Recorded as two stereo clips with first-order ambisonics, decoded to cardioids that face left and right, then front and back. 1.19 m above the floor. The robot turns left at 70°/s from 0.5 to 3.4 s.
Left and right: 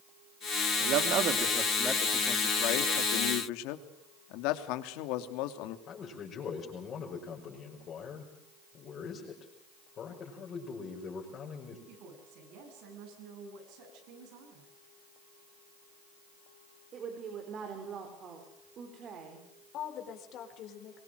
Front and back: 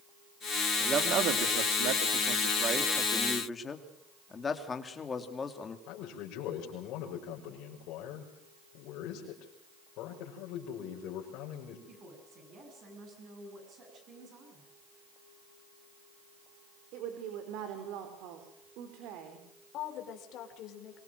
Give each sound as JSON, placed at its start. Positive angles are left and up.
{"t": 0.8, "sound": "a man speaking", "azimuth_deg": -105, "distance_m": 2.5}
{"t": 5.9, "sound": "a man speaking", "azimuth_deg": 30, "distance_m": 5.5}
{"t": 11.9, "sound": "a woman speaking", "azimuth_deg": -120, "distance_m": 9.0}
{"t": 16.9, "sound": "a woman speaking", "azimuth_deg": -150, "distance_m": 4.0}
{"t": 19.7, "sound": "a woman speaking", "azimuth_deg": 45, "distance_m": 3.5}